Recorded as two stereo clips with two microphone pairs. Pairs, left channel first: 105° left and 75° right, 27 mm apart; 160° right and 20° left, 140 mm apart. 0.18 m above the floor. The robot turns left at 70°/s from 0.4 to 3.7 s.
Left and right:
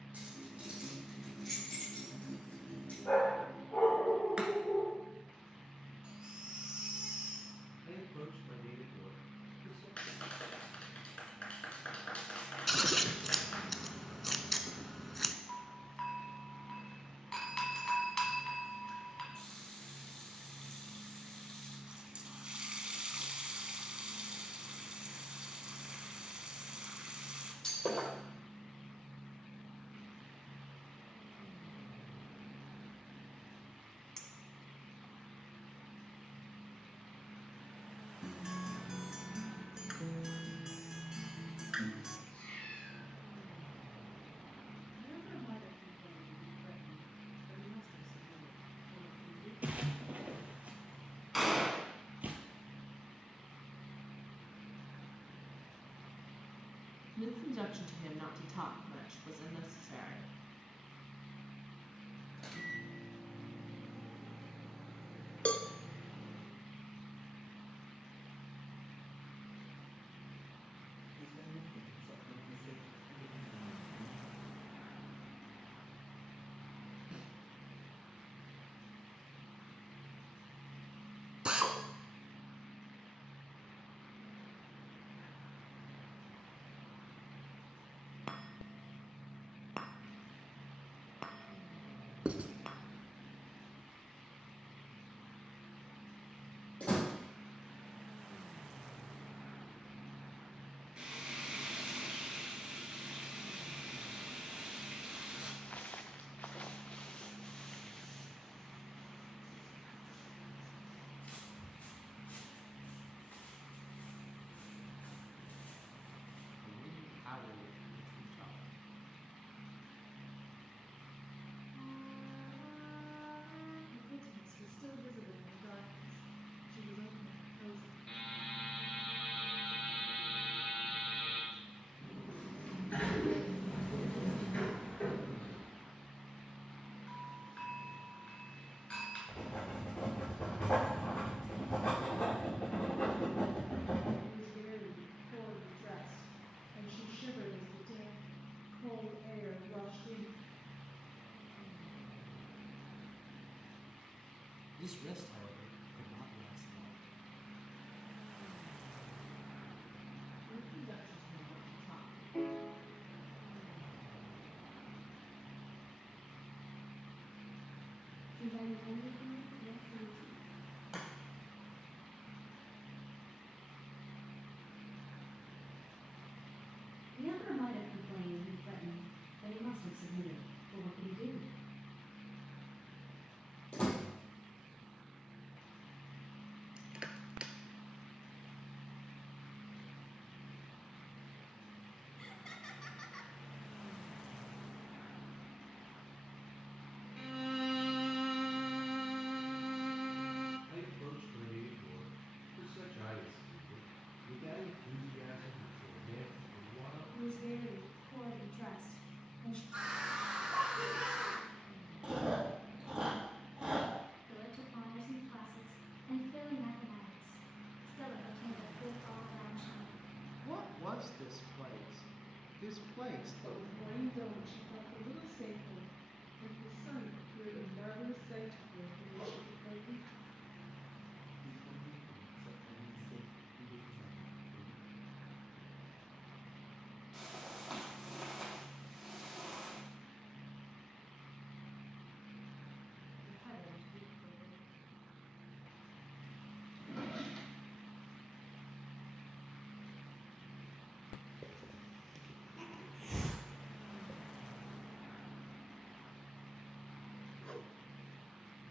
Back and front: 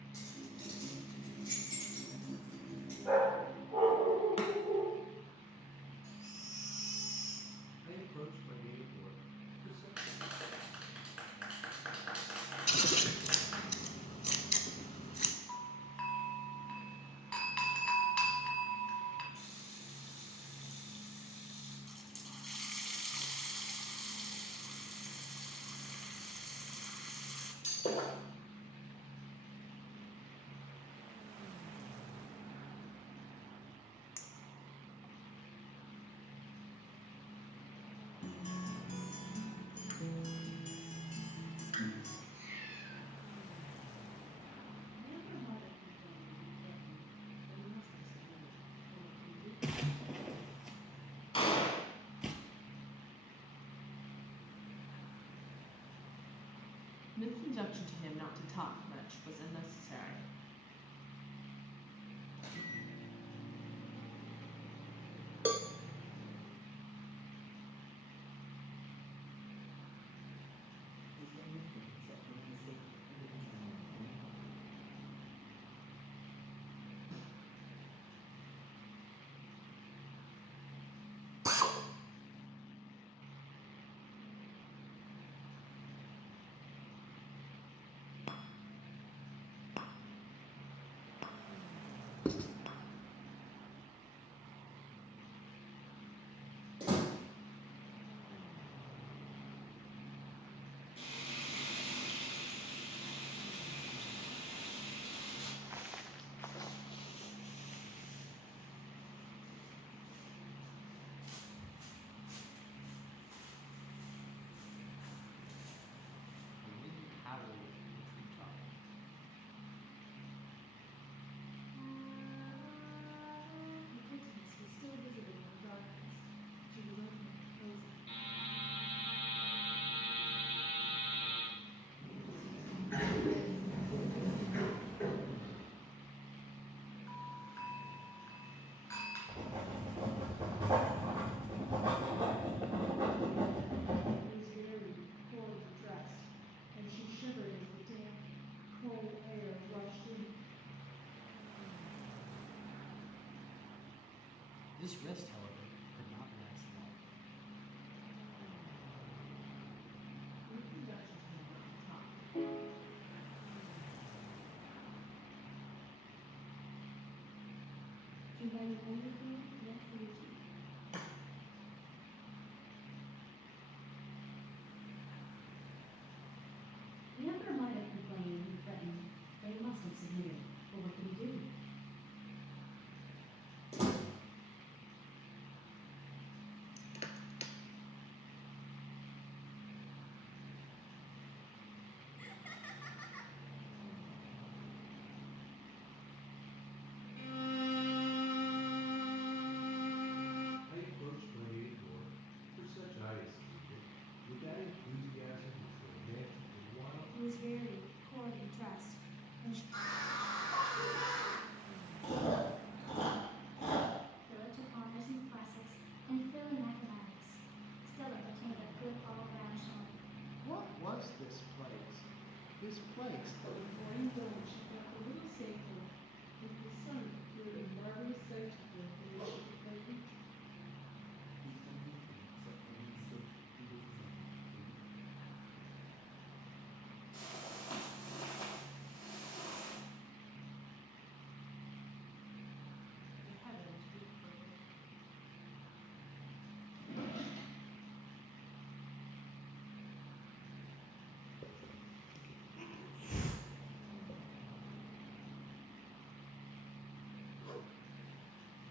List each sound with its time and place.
0.1 s keys jangling: 95° right, 4.5 m; by 3.0 s 90° left, 4.5 m
3.0 s a dog barking: 100° left, 5 m; by 5.0 s 55° left, 5 m
4.4 s chopping: 125° right, 1.8 m
6.0 s a baby crying: 130° right, 2 m
7.8 s a man speaking: 130° left, 2.5 m
10.0 s a clap: 100° left, 1.6 m
12.7 s scissors: 175° right, 0.6 m
15.5 s a doorbell: 125° left, 1.5 m
19.3 s a running tap: 165° left, 3.5 m
21.9 s a running tap: 75° right, 0.9 m
27.6 s breaking glass: 165° left, 3.5 m
34.2 s a clink: 150° left, 0.9 m
38.2 s a guitar: 140° right, 0.7 m
42.3 s a cat meowing: 90° left, 2.0 m
45.0 s a woman speaking: 35° left, 1.9 m
49.6 s a splash: 65° right, 1.2 m
51.3 s a gunshot: 160° right, 1.0 m
57.2 s a woman speaking: 85° right, 1.2 m
62.4 s a microwave: 170° right, 2.5 m
65.5 s a cowbell: 90° left, 0.6 m
71.2 s a man speaking: 65° left, 5.5 m
77.1 s a snare drum: 45° right, 1.2 m
81.5 s a drill: 40° right, 0.9 m
88.3 s a chime: 165° left, 0.6 m
92.2 s writing: 80° right, 0.6 m
96.8 s a door slam: 70° left, 4.5 m
101.0 s frying: 125° right, 2.5 m
105.6 s footsteps: 85° left, 0.9 m; by 111.1 s 165° right, 3.5 m
111.2 s footsteps: 75° left, 4.5 m; by 116.5 s 115° left, 3 m
116.6 s a man speaking: 60° right, 1.4 m
121.7 s a flute: 25° left, 1.5 m
123.9 s a woman speaking: 155° left, 1.9 m
128.1 s a buzzer: 165° left, 2.5 m
132.0 s a sliding door: 125° left, 2.5 m
137.1 s a doorbell: 135° left, 3.5 m
139.3 s writing: 75° left, 4.5 m
144.2 s a woman speaking: 75° left, 1.9 m
154.8 s a man speaking: 50° right, 1.0 m
160.5 s a woman speaking: 60° left, 4.5 m
162.3 s a piano: 155° left, 1.0 m
168.3 s a woman speaking: 55° left, 4 m
170.9 s chopping: straight ahead, 3.5 m
177.1 s a woman speaking: 90° right, 2 m
183.7 s a door slam: 55° left, 4 m
186.8 s crushing: 125° right, 0.8 m
192.2 s laughter: 130° left, 1.1 m
197.2 s a violin: 155° right, 0.5 m
200.7 s a man speaking: 105° right, 4.5 m
207.1 s a woman speaking: 110° left, 1.8 m
209.7 s a scream: 110° right, 2.5 m
212.0 s chewing: 130° right, 3.5 m
214.3 s a woman speaking: 75° left, 2.5 m
220.4 s a woman speaking: 150° right, 1.2 m
223.4 s a woman speaking: 170° right, 2.5 m
229.1 s a whoosh: 15° right, 2.0 m
231.4 s a man speaking: 35° left, 5.5 m
237.1 s a whoosh: 160° right, 4 m
243.2 s a woman speaking: 75° right, 1.8 m
246.8 s a drawer: 175° left, 2.5 m
251.4 s a hiss: 175° right, 1.2 m
257.4 s a whoosh: 150° left, 0.7 m